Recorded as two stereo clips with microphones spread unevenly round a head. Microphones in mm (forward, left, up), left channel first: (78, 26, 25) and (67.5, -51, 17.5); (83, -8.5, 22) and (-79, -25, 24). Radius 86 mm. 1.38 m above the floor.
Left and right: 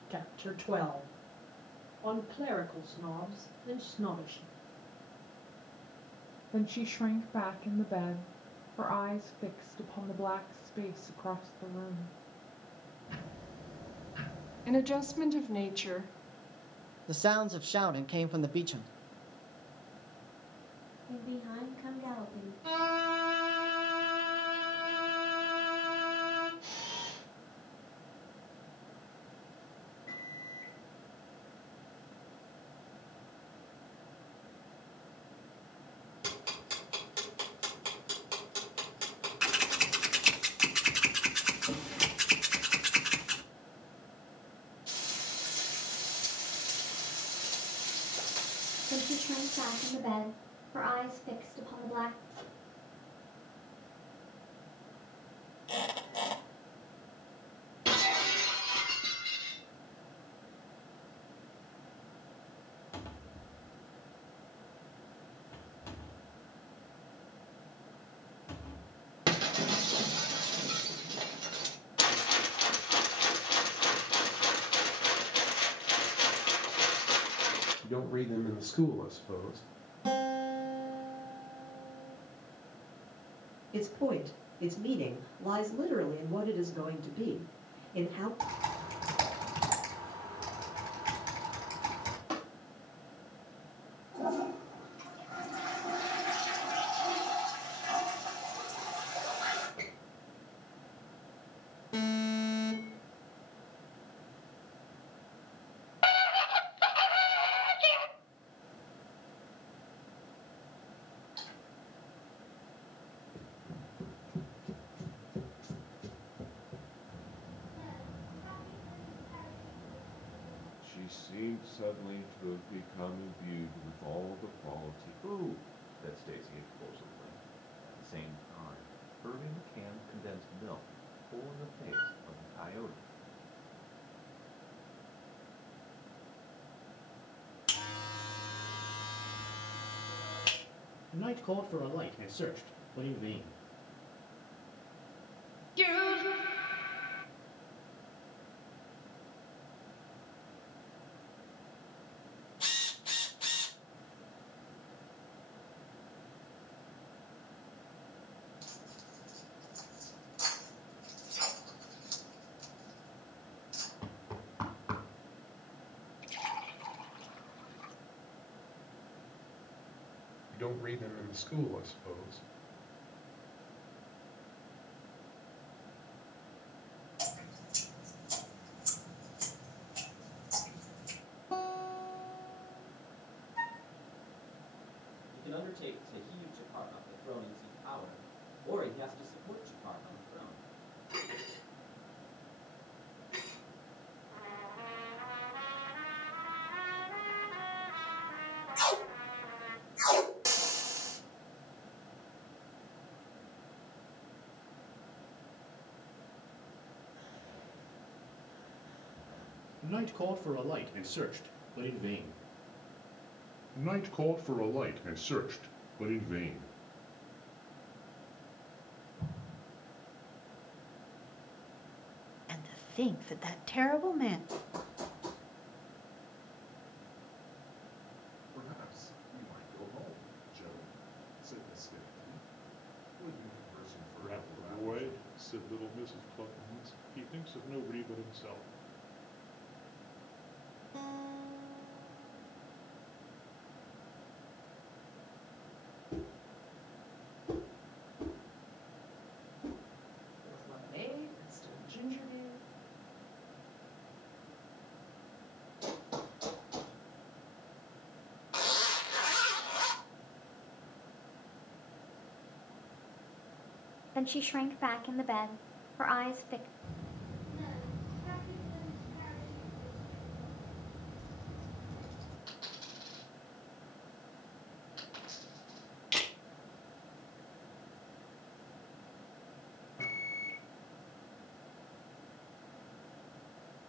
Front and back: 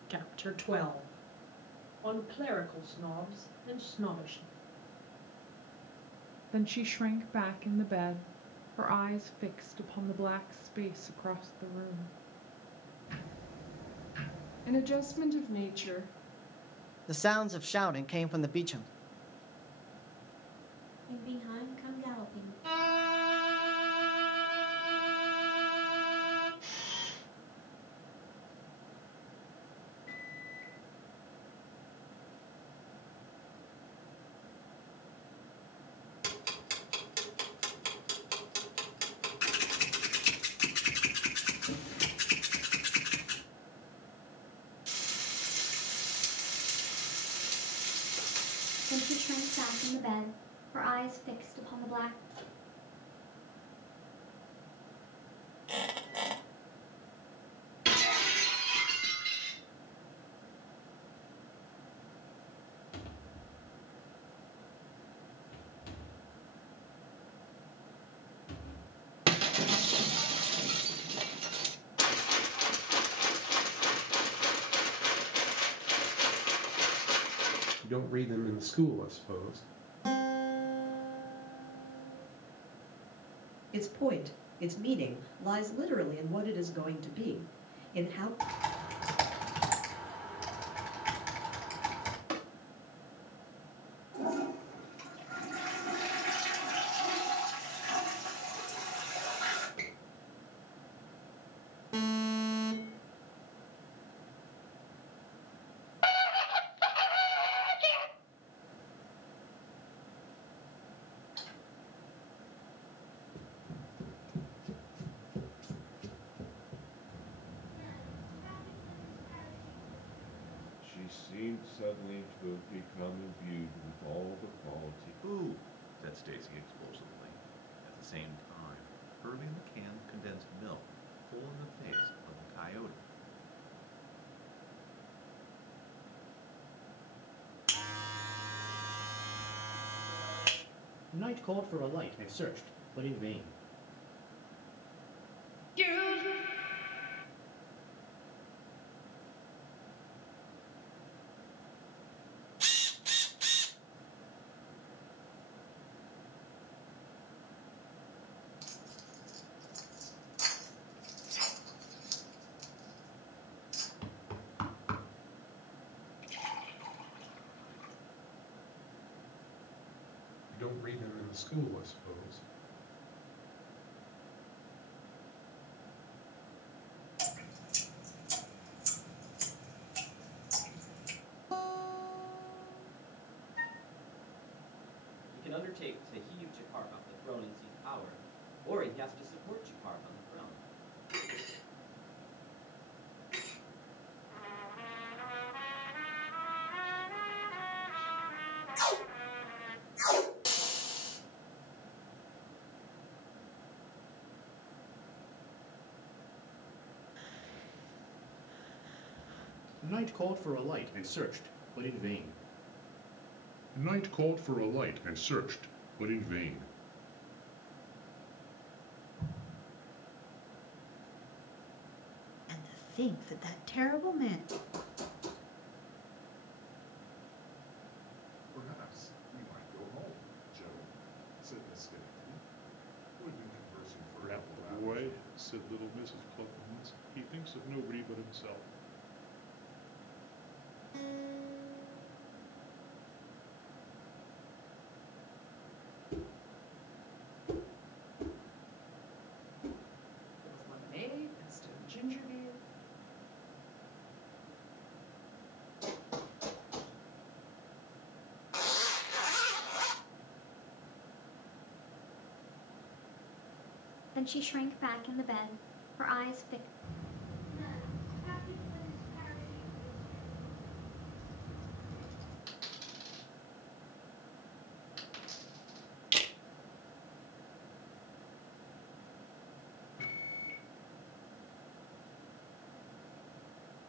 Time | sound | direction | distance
0.1 | a woman speaking | straight behind | 0.8 m
6.5 | a woman speaking | 150° left | 0.5 m
13.1 | ticking | 155° right | 4 m
14.7 | a woman speaking | straight ahead | 2 m
17.1 | a man speaking | 80° right | 0.5 m
21.1 | a woman speaking | 165° right | 3.5 m
22.6 | a violin | 125° right | 4 m
26.6 | a camera shutter | 130° right | 5.5 m
30.1 | a microwave | 45° left | 1.3 m
36.2 | ticking | 140° right | 2.5 m
39.4 | scissors | 15° right | 1.8 m
44.9 | frying | 150° right | 4.5 m
48.9 | a woman speaking | 145° right | 2.5 m
52.3 | a microwave | 115° right | 2.5 m
55.7 | a squeak | 105° left | 1.2 m
57.9 | breaking glass | 150° right | 4 m
62.9 | a cupboard door | 35° left | 1.2 m
69.3 | breaking glass | 125° right | 0.7 m
72.0 | a rattle | 75° left | 1.8 m
77.8 | a man speaking | 135° left | 0.7 m
80.0 | a guitar | 110° right | 2.5 m
83.7 | a man speaking | 140° right | 2 m
88.4 | typing on a keyboard | 95° right | 3.5 m
92.3 | tapping | 140° right | 3 m
94.1 | a toilet flushing | 140° right | 4.5 m
99.8 | a squeak | 155° right | 3 m
101.9 | an alarm | 120° left | 1.3 m
106.0 | a scream | 70° left | 0.9 m
111.3 | a splash | 120° right | 6 m
113.3 | running footsteps | 160° left | 2.5 m
117.1 | a child speaking | 155° right | 4.5 m
120.8 | a man speaking | 55° left | 0.7 m
125.2 | a man speaking | 175° right | 1.0 m
131.9 | a flute | 125° right | 0.8 m
137.7 | a buzzer | 110° left | 0.8 m
141.1 | a man speaking | 110° left | 1.1 m
145.8 | singing | 55° left | 1.1 m
152.6 | a drill | 130° left | 0.7 m
158.6 | tearing paper | 125° right | 1.7 m
164.0 | knocking | 165° right | 4 m
166.2 | a splash | 65° left | 2 m
170.5 | a man speaking | 5° left | 2.5 m
177.2 | dripping | 145° right | 3 m
181.5 | a guitar | 135° left | 0.8 m
183.6 | a flute | 40° left | 1.1 m
185.3 | a man speaking | 130° right | 6 m
191.1 | cutlery clinking | 145° right | 5 m
194.3 | a trumpet | 80° right | 2 m
198.8 | tape being pulled | 75° left | 1.6 m
200.4 | frying | 55° right | 1.6 m
207.2 | whispering | 170° right | 0.7 m
209.8 | a man speaking | 105° right | 1.6 m
213.8 | a man speaking | 175° left | 1.2 m
219.2 | an explosion | 130° right | 4.5 m
222.5 | a woman speaking | 5° left | 1.0 m
224.5 | running footsteps | 150° right | 2.5 m
228.5 | a man speaking | 110° right | 2.5 m
234.2 | a man speaking | 170° left | 1.2 m
240.9 | a guitar | 155° right | 3 m
246.1 | a whoosh | 145° right | 3 m
250.4 | a woman speaking | 130° right | 3.5 m
255.8 | running footsteps | 110° right | 2.5 m
258.5 | a zipper | 80° left | 1.1 m
264.1 | a woman speaking | 15° left | 1.3 m
266.8 | a child speaking | 100° right | 4 m
272.5 | a dropped coin | 145° right | 5.5 m
276.1 | a camera shutter | 165° left | 0.9 m
280.0 | a microwave | 25° left | 0.5 m